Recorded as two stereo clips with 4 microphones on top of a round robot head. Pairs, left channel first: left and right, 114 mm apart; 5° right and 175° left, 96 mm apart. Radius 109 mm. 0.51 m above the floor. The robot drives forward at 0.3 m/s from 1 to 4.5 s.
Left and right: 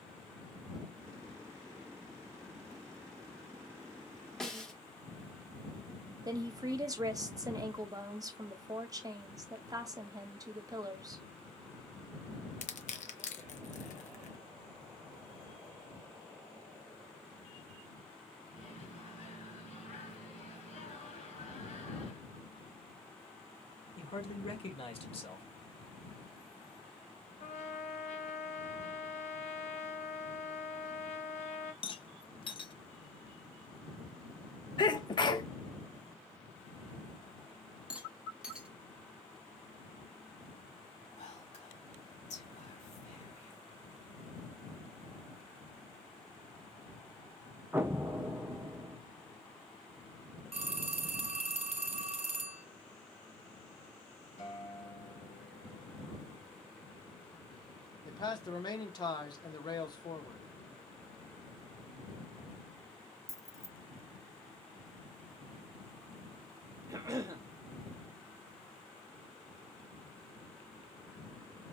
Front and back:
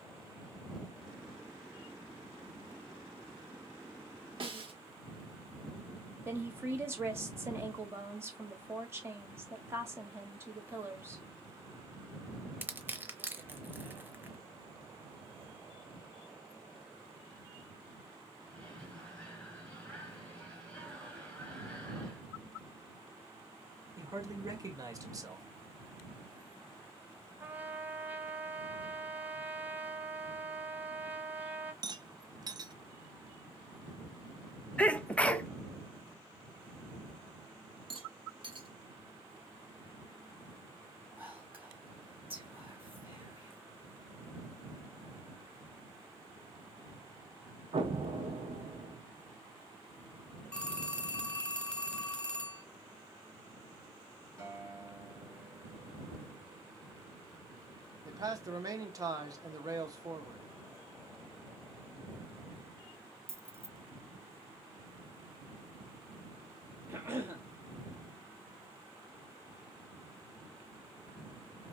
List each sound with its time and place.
4.4 s a snare drum: 175° left, 1.7 m
6.2 s a woman speaking: 130° right, 1.3 m
12.6 s crushing: 105° left, 0.8 m
18.5 s a microwave: 75° left, 3.5 m
24.0 s a man speaking: 125° left, 1.7 m
27.4 s a trumpet: 105° left, 0.9 m
31.8 s a rattle: 130° left, 0.6 m
34.8 s a sneeze: 70° left, 0.9 m
37.9 s a rattle: 170° right, 1.0 m
41.2 s whispering: 105° left, 4 m
47.7 s an explosion: 160° right, 1.0 m
50.5 s a phone ringing: 85° right, 1.1 m
54.4 s a guitar: 115° left, 3 m
58.0 s a man speaking: 130° left, 1.2 m
63.3 s keys jangling: 135° left, 0.7 m
66.9 s a cough: 135° right, 1.3 m